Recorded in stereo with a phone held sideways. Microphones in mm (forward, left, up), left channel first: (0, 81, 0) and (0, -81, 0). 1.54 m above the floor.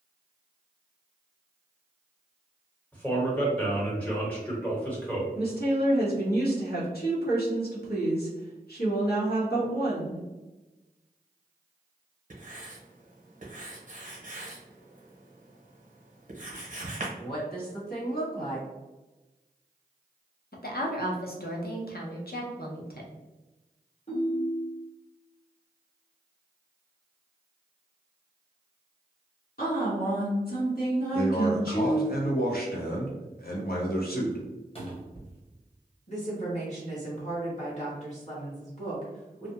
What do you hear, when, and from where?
2.9 s a man speaking: 10° left (ahead or behind), 1.0 m
5.3 s a woman speaking: 75° left (ahead or behind), 1.0 m
12.3 s writing: 55° right (ahead or behind), 0.8 m
17.2 s a woman speaking: 70° left (ahead or behind), 1.3 m
20.5 s a woman speaking: 75° left (ahead or behind), 0.6 m
24.1 s a ringtone: 45° left (ahead or behind), 1.1 m
29.6 s a woman speaking: 70° left (ahead or behind), 1.0 m
31.1 s a man speaking: 70° left (ahead or behind), 0.6 m
34.8 s a cupboard door: 35° left (ahead or behind), 1.0 m
36.1 s a woman speaking: 45° left (ahead or behind), 0.9 m